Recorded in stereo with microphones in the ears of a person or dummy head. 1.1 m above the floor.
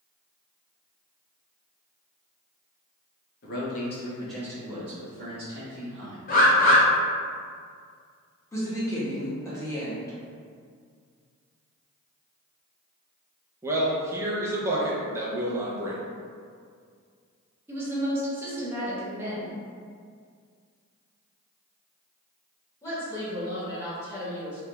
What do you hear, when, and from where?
3.4 s a man speaking: 55° left (ahead or behind), 0.7 m; by 6.2 s 65° right (ahead or behind), 1.3 m
6.3 s a bird: 40° left (ahead or behind), 0.6 m
8.5 s a woman speaking: 10° left (ahead or behind), 0.7 m
13.6 s a man speaking: 10° right (ahead or behind), 0.5 m
17.7 s a woman speaking: 10° right (ahead or behind), 0.6 m
22.8 s a woman speaking: 10° left (ahead or behind), 0.9 m